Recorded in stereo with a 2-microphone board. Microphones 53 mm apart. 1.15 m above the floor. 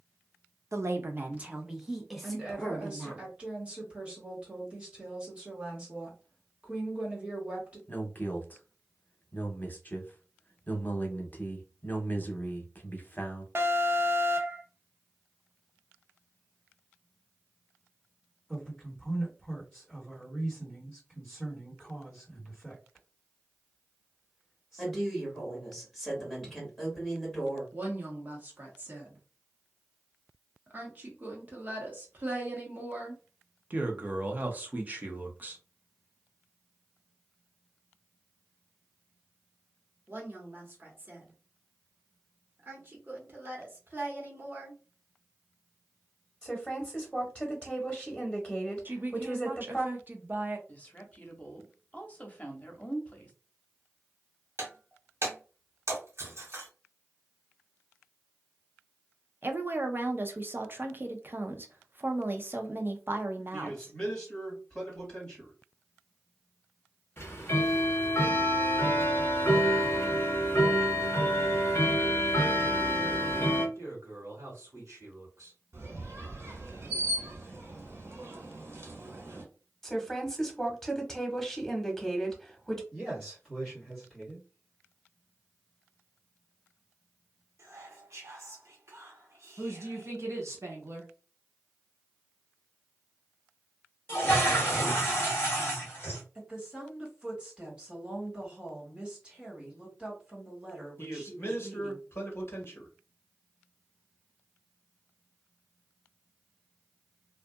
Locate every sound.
0.7 s a woman speaking: 70° right (ahead or behind), 0.6 m; by 3.2 s 10° left (ahead or behind), 1.5 m
2.2 s a woman speaking: 20° right (ahead or behind), 1.3 m
7.9 s a man speaking: 35° left (ahead or behind), 0.7 m
13.6 s an alarm: 50° right (ahead or behind), 0.5 m
18.5 s a man speaking: 5° right (ahead or behind), 1.8 m
24.8 s a woman speaking: 5° left (ahead or behind), 1.7 m
27.7 s a woman speaking: 35° right (ahead or behind), 1.0 m
33.7 s a man speaking: 30° right (ahead or behind), 0.7 m
40.1 s a woman speaking: 40° right (ahead or behind), 1.2 m
46.4 s a woman speaking: 10° left (ahead or behind), 0.8 m
48.9 s a woman speaking: 40° right (ahead or behind), 0.6 m
50.7 s a woman speaking: 30° left (ahead or behind), 0.7 m
54.6 s breaking glass: 55° right (ahead or behind), 1.4 m
59.4 s a woman speaking: 45° right (ahead or behind), 0.5 m
63.5 s a man speaking: 15° left (ahead or behind), 1.8 m
67.2 s ticking: 50° left (ahead or behind), 0.9 m
73.8 s a man speaking: 60° right (ahead or behind), 1.3 m
75.7 s a squeak: 50° right (ahead or behind), 1.1 m
79.8 s a woman speaking: 10° left (ahead or behind), 0.9 m
82.9 s a man speaking: 10° left (ahead or behind), 1.7 m
87.6 s whispering: 60° right (ahead or behind), 0.6 m
89.6 s a woman speaking: 55° right (ahead or behind), 1.0 m
94.1 s a toilet flushing: 40° left (ahead or behind), 1.5 m
96.3 s a woman speaking: 20° right (ahead or behind), 1.6 m
101.0 s a man speaking: 50° left (ahead or behind), 1.1 m